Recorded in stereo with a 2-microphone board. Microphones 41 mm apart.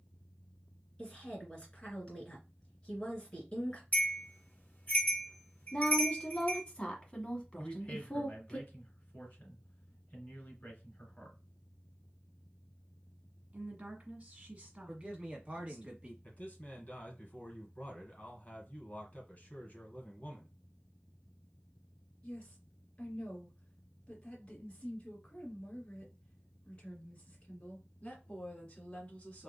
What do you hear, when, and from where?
1.0 s a woman speaking: 25° left (ahead or behind), 2.5 m
3.9 s a bell: 40° left (ahead or behind), 2.5 m
5.7 s a woman speaking: 25° left (ahead or behind), 1.3 m
7.6 s a man speaking: 40° left (ahead or behind), 2.5 m
13.5 s a woman speaking: 40° right (ahead or behind), 1.7 m
14.9 s a man speaking: 30° right (ahead or behind), 1.2 m
16.2 s a man speaking: 35° left (ahead or behind), 1.8 m
22.2 s a woman speaking: 40° left (ahead or behind), 2.5 m
28.0 s a woman speaking: 25° left (ahead or behind), 2 m